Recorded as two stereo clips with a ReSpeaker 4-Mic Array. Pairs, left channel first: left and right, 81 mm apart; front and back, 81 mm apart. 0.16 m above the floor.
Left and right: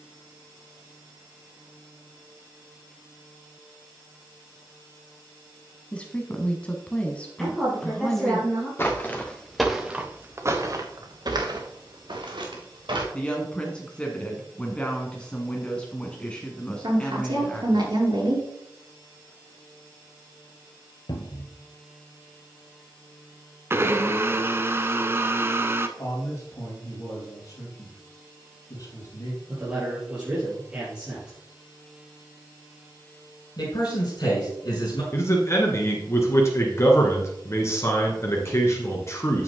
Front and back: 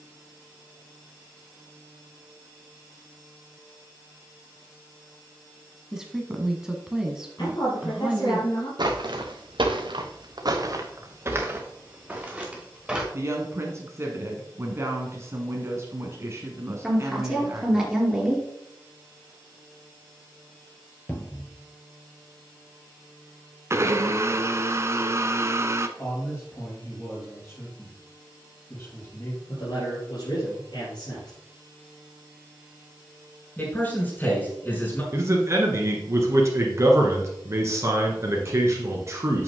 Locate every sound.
5.9 s a woman speaking: 115° left, 1.0 m
7.4 s a woman speaking: 5° left, 4 m
8.8 s footsteps: 150° left, 1.9 m; by 13.0 s 100° right, 3.5 m
13.1 s a woman speaking: 155° left, 1.4 m
16.8 s a woman speaking: 90° right, 4 m
21.1 s a cupboard door: 65° left, 1.0 m
23.7 s a blender: 140° right, 0.7 m
26.0 s a man speaking: 55° left, 4.5 m
29.5 s a man speaking: 15° right, 4.5 m
33.6 s a man speaking: 65° left, 5 m
35.1 s a man speaking: 135° left, 2.5 m